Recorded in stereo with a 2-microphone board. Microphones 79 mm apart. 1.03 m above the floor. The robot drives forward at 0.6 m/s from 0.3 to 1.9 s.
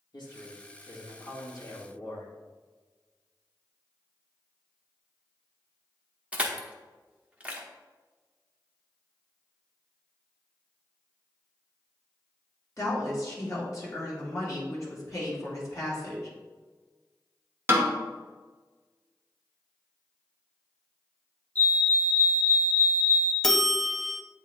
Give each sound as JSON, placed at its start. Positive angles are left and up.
{"t": 0.1, "sound": "a man speaking", "side_deg": 65, "distance_m": 2.5}
{"t": 6.3, "sound": "crushing", "side_deg": -15, "distance_m": 0.9}
{"t": 12.8, "sound": "a woman speaking", "side_deg": 45, "distance_m": 2.5}
{"t": 17.7, "sound": "a snare drum", "side_deg": -30, "distance_m": 1.0}
{"t": 21.6, "sound": "a fire alarm", "side_deg": -45, "distance_m": 1.6}
{"t": 23.4, "sound": "a bell", "side_deg": 5, "distance_m": 0.5}